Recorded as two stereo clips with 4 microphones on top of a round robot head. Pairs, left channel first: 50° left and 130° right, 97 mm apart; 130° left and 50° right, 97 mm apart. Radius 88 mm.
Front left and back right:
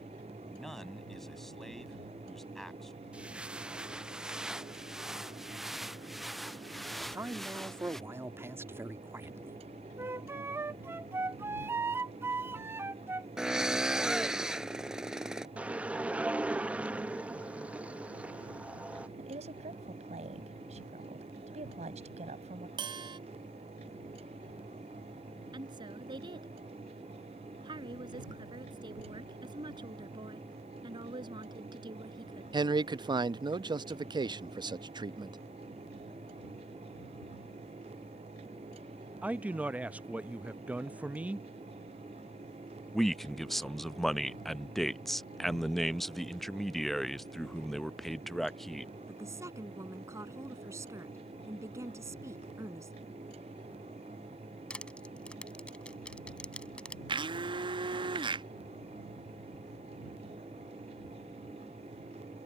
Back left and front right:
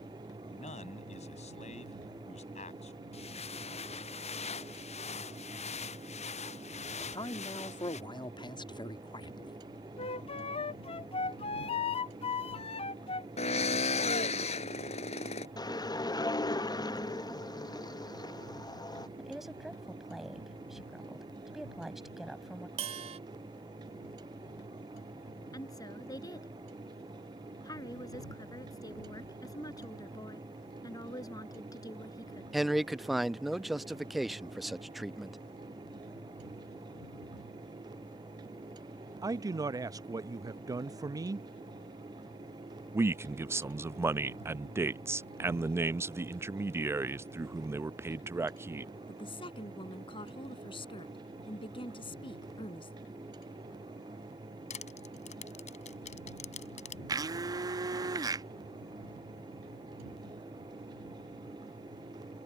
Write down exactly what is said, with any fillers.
None is a slave whose acts. Time now for a while passed very quietly. It was a dreadful plague, she grumbled, to be obliged to get up from what... And so they did. Harry was as clever at stable work as a much older boy, and always wanted to do what he could. Henry could find no justification for such treatment. I do not ask what you have done for me. We can give sums of money and dates, and the names of the intermediaries through whom they were paid to Rakeen. But the second woman caught hold of her skirt and began to speak earnestly.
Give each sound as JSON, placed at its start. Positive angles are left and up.
{"t": 0.5, "sound": "a man speaking", "azimuth_deg": 140}
{"t": 3.1, "sound": "footsteps", "azimuth_deg": 150}
{"t": 7.0, "sound": "a man speaking", "azimuth_deg": 165}
{"t": 10.0, "sound": "a flute", "azimuth_deg": 160}
{"t": 13.4, "sound": "a drill", "azimuth_deg": 145}
{"t": 15.6, "sound": "a whoosh", "azimuth_deg": 160}
{"t": 19.2, "sound": "a woman speaking", "azimuth_deg": -140}
{"t": 22.8, "sound": "a bell", "azimuth_deg": -80}
{"t": 25.5, "sound": "a woman speaking", "azimuth_deg": -175}
{"t": 32.5, "sound": "a man speaking", "azimuth_deg": -140}
{"t": 39.2, "sound": "a man speaking", "azimuth_deg": -60}
{"t": 42.9, "sound": "a man speaking", "azimuth_deg": -35}
{"t": 49.1, "sound": "a woman speaking", "azimuth_deg": 170}
{"t": 54.7, "sound": "crushing", "azimuth_deg": 130}
{"t": 57.1, "sound": "a blender", "azimuth_deg": -100}